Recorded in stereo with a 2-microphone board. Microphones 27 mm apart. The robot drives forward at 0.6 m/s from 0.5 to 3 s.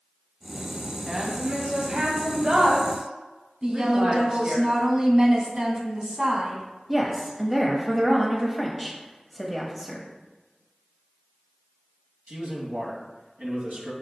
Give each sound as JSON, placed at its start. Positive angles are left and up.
{"t": 1.1, "sound": "a woman speaking", "side_deg": -20, "distance_m": 1.9}
{"t": 3.6, "sound": "a woman speaking", "side_deg": -25, "distance_m": 1.8}
{"t": 6.9, "sound": "a woman speaking", "side_deg": -10, "distance_m": 1.1}
{"t": 12.3, "sound": "a man speaking", "side_deg": -50, "distance_m": 2.0}